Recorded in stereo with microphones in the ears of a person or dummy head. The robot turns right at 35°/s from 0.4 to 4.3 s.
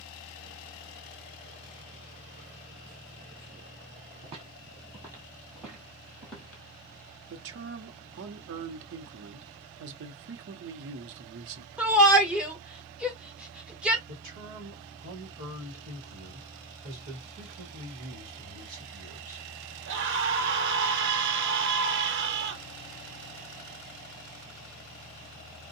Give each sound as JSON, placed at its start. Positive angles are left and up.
{"t": 4.2, "sound": "footsteps", "side_deg": -35, "distance_m": 1.7}
{"t": 7.3, "sound": "a man speaking", "side_deg": -70, "distance_m": 0.8}
{"t": 11.8, "sound": "a shout", "side_deg": -10, "distance_m": 1.0}
{"t": 14.1, "sound": "a man speaking", "side_deg": -45, "distance_m": 1.6}
{"t": 19.9, "sound": "a scream", "side_deg": -60, "distance_m": 1.1}